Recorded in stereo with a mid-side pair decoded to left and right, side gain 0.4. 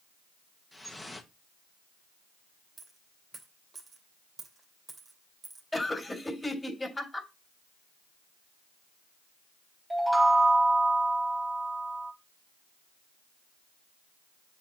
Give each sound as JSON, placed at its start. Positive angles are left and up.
{"t": 0.7, "sound": "dripping", "azimuth_deg": 10, "distance_m": 1.3}
{"t": 2.8, "sound": "a dropped coin", "azimuth_deg": -35, "distance_m": 2.5}
{"t": 5.7, "sound": "laughter", "azimuth_deg": 15, "distance_m": 2.5}
{"t": 9.9, "sound": "a chime", "azimuth_deg": -15, "distance_m": 1.5}